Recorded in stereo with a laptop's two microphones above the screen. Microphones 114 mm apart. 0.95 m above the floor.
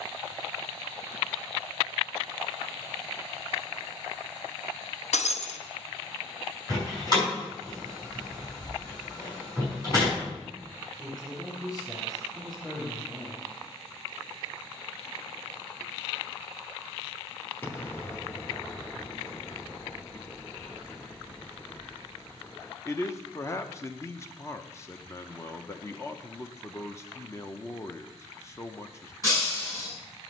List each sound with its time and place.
5.1 s breaking glass: 80° left, 0.7 m
6.7 s a door slam: 35° left (ahead or behind), 5 m
11.0 s a man speaking: 10° left (ahead or behind), 5.5 m
17.6 s an explosion: 20° left (ahead or behind), 0.7 m
22.9 s a man speaking: 25° left (ahead or behind), 0.6 m
29.2 s breaking glass: 30° left (ahead or behind), 5.5 m